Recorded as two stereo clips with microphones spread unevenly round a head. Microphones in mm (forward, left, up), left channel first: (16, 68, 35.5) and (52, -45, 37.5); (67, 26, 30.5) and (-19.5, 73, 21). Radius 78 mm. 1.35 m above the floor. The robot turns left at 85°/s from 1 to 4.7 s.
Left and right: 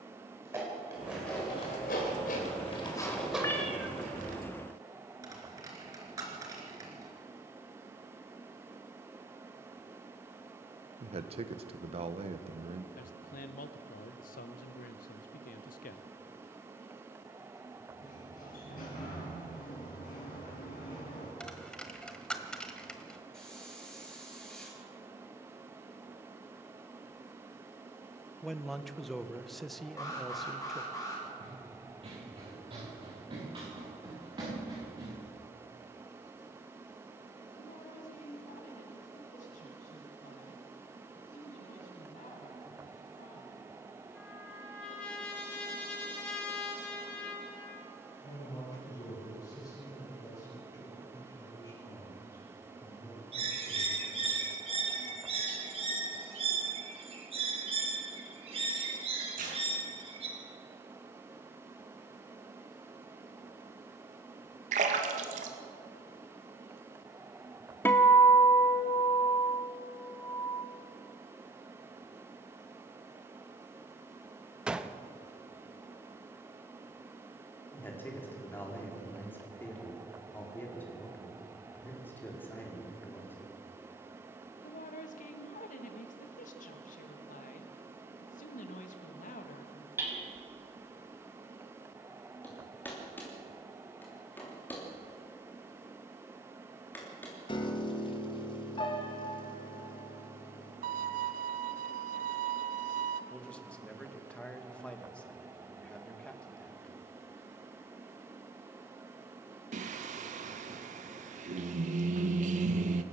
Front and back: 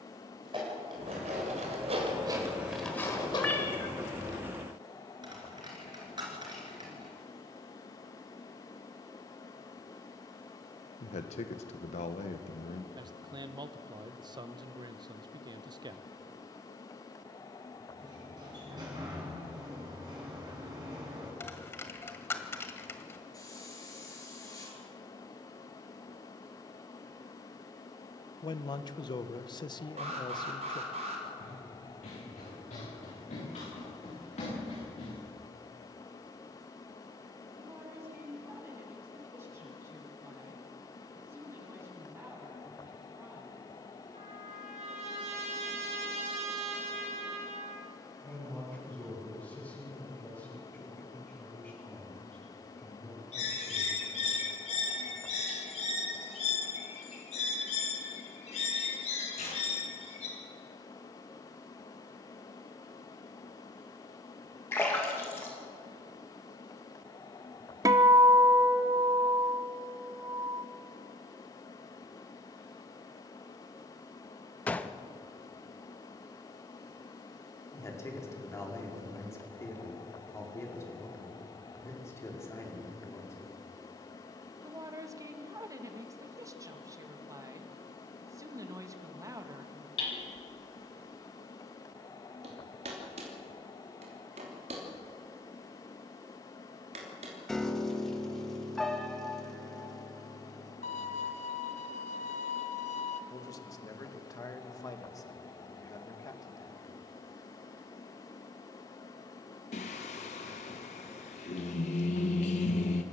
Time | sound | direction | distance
0.5 | dishes clattering | 145° right | 4 m
3.4 | a cat meowing | 50° left | 2 m
5.2 | a dropped coin | 140° right | 2.5 m
11.0 | a man speaking | 35° right | 1.3 m
12.9 | a man speaking | 105° left | 0.9 m
18.0 | a sliding door | 105° left | 7 m
21.4 | a dropped coin | 25° left | 1.6 m
23.3 | a hiss | 20° left | 9 m
28.4 | a man speaking | 20° left | 1.1 m
30.0 | an alarm | 175° left | 3.5 m
31.4 | running footsteps | 35° right | 8 m
37.6 | a woman speaking | 90° left | 9 m
44.1 | a trumpet | 175° right | 3.5 m
48.2 | a man speaking | 45° left | 7 m
53.3 | a bird | 35° right | 5 m
59.3 | tearing paper | 70° right | 7 m
64.7 | a splash | 105° right | 2 m
67.8 | a guitar | 165° left | 0.9 m
74.7 | a gunshot | 5° right | 0.6 m
77.7 | a man speaking | 35° left | 4.5 m
84.6 | a woman speaking | 95° left | 1.9 m
90.0 | hammering | 5° right | 5.5 m
92.4 | hammering | 175° right | 3 m
97.5 | a piano | 60° left | 1.9 m
100.8 | a violin | 65° right | 0.8 m
103.3 | a man speaking | 25° left | 2 m
109.7 | singing | 55° right | 1.1 m